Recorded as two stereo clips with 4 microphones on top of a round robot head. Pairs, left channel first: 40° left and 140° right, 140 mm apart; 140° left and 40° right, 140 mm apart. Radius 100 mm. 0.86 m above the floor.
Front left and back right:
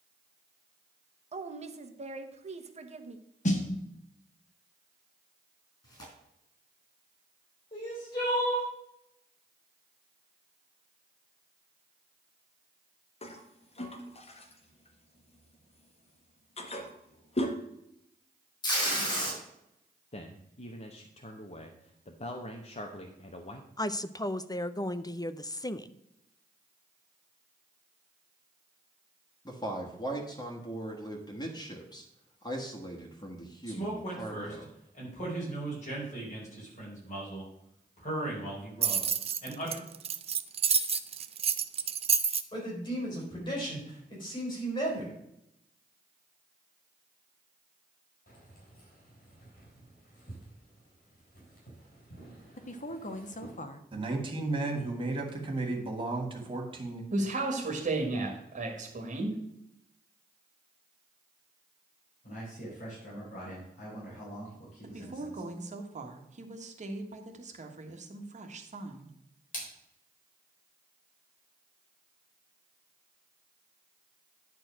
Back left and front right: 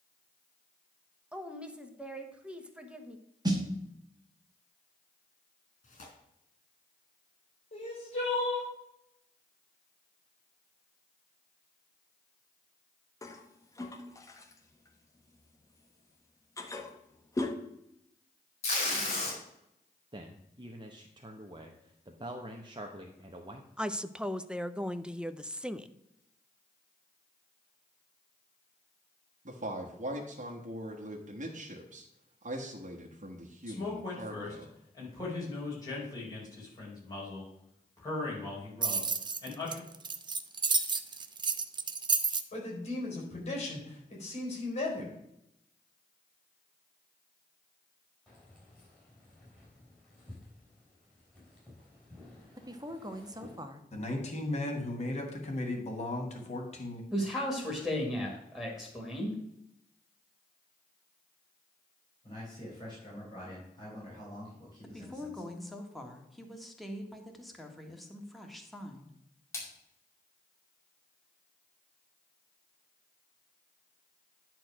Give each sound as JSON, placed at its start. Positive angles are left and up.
{"t": 1.3, "sound": "a woman speaking", "azimuth_deg": -120, "distance_m": 1.3}
{"t": 3.5, "sound": "a snare drum", "azimuth_deg": 20, "distance_m": 1.7}
{"t": 5.8, "sound": "tearing paper", "azimuth_deg": 105, "distance_m": 4.5}
{"t": 7.7, "sound": "crying", "azimuth_deg": 95, "distance_m": 5.0}
{"t": 13.2, "sound": "a toilet flushing", "azimuth_deg": 75, "distance_m": 1.4}
{"t": 18.6, "sound": "tape being pulled", "azimuth_deg": 100, "distance_m": 5.0}
{"t": 20.1, "sound": "a man speaking", "azimuth_deg": 10, "distance_m": 0.9}
{"t": 23.8, "sound": "a woman speaking", "azimuth_deg": 35, "distance_m": 0.6}
{"t": 29.4, "sound": "a man speaking", "azimuth_deg": -15, "distance_m": 1.4}
{"t": 33.7, "sound": "a man speaking", "azimuth_deg": 75, "distance_m": 5.5}
{"t": 38.8, "sound": "keys jangling", "azimuth_deg": -95, "distance_m": 0.6}
{"t": 42.5, "sound": "a man speaking", "azimuth_deg": 100, "distance_m": 4.5}
{"t": 48.3, "sound": "keys jangling", "azimuth_deg": 55, "distance_m": 4.5}
{"t": 52.6, "sound": "a woman speaking", "azimuth_deg": 20, "distance_m": 1.2}
{"t": 53.9, "sound": "a man speaking", "azimuth_deg": 170, "distance_m": 2.5}
{"t": 57.1, "sound": "a man speaking", "azimuth_deg": -130, "distance_m": 1.9}
{"t": 62.2, "sound": "a man speaking", "azimuth_deg": 80, "distance_m": 4.0}
{"t": 64.8, "sound": "a woman speaking", "azimuth_deg": -130, "distance_m": 1.7}
{"t": 69.5, "sound": "a splash", "azimuth_deg": 70, "distance_m": 4.0}